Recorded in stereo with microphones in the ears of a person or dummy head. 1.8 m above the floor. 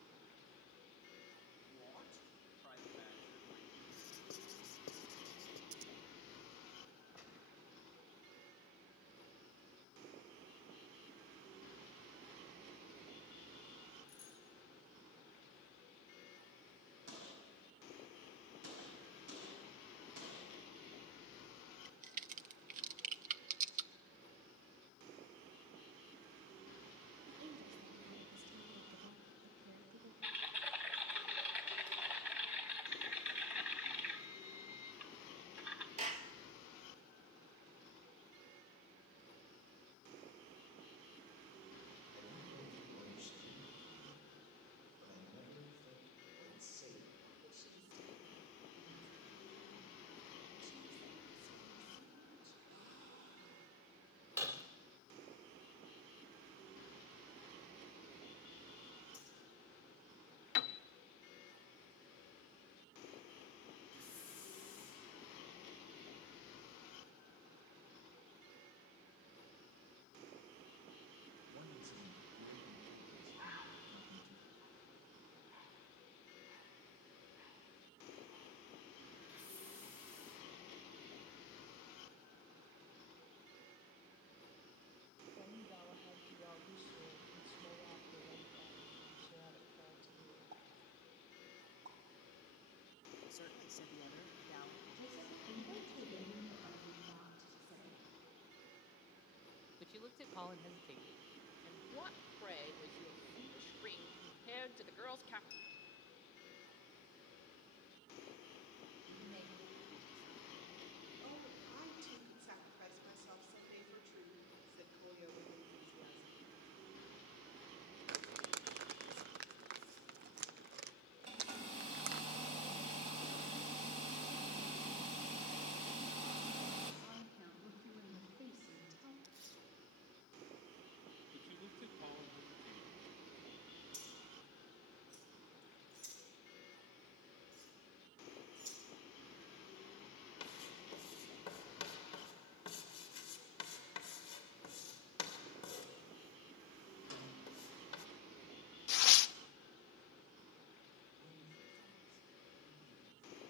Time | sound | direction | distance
1.6 | a man speaking | 10° left (ahead or behind) | 5 m
3.9 | writing | 65° left (ahead or behind) | 1.2 m
5.7 | scissors | 65° right (ahead or behind) | 0.6 m
7.2 | a gunshot | 10° right (ahead or behind) | 3 m
14.1 | a bicycle bell | 15° left (ahead or behind) | 6.5 m
17.1 | a gunshot | 65° right (ahead or behind) | 8.5 m
21.9 | a crack | 45° right (ahead or behind) | 0.7 m
27.3 | a woman speaking | 75° right (ahead or behind) | 3 m
30.2 | typing on a keyboard | 5° right (ahead or behind) | 3 m
36.0 | a clap | 35° right (ahead or behind) | 2.5 m
42.1 | a man speaking | 35° right (ahead or behind) | 8.5 m
47.2 | a woman speaking | 50° right (ahead or behind) | 7.5 m
52.7 | a gasp | 85° right | 2.5 m
54.4 | breaking glass | 15° right (ahead or behind) | 2.5 m
59.1 | keys jangling | 5° right (ahead or behind) | 9 m
60.5 | a piano | 65° left (ahead or behind) | 0.7 m
63.9 | a hiss | 10° left (ahead or behind) | 7.5 m
71.5 | a man speaking | 85° right | 2 m
73.3 | a bird | 15° right (ahead or behind) | 5.5 m
79.3 | a hiss | 10° right (ahead or behind) | 1.8 m
85.4 | a woman speaking | centre (ahead or behind) | 2.5 m
90.5 | a pop | 50° right (ahead or behind) | 3 m
93.3 | a man speaking | 45° left (ahead or behind) | 1.4 m
95.0 | a woman speaking | 20° right (ahead or behind) | 5.5 m
99.8 | a man speaking | centre (ahead or behind) | 0.7 m
101.6 | a woman speaking | 15° left (ahead or behind) | 1.3 m
105.5 | a clink | 30° left (ahead or behind) | 4 m
109.1 | a woman speaking | 45° right (ahead or behind) | 3.5 m
111.2 | a woman speaking | 70° right (ahead or behind) | 6.5 m
118.1 | crumpling | 55° right (ahead or behind) | 0.5 m
121.3 | a hair dryer | 35° right (ahead or behind) | 4 m
127.0 | a woman speaking | 20° right (ahead or behind) | 4 m
129.2 | tearing paper | 60° right (ahead or behind) | 1.3 m
131.3 | a man speaking | 40° right (ahead or behind) | 3 m
133.9 | keys jangling | 65° right (ahead or behind) | 6 m
140.4 | writing | 30° left (ahead or behind) | 2.5 m
147.1 | a snare drum | 70° right (ahead or behind) | 6 m
148.9 | tearing paper | 70° left (ahead or behind) | 0.6 m
151.1 | a man speaking | 30° right (ahead or behind) | 4.5 m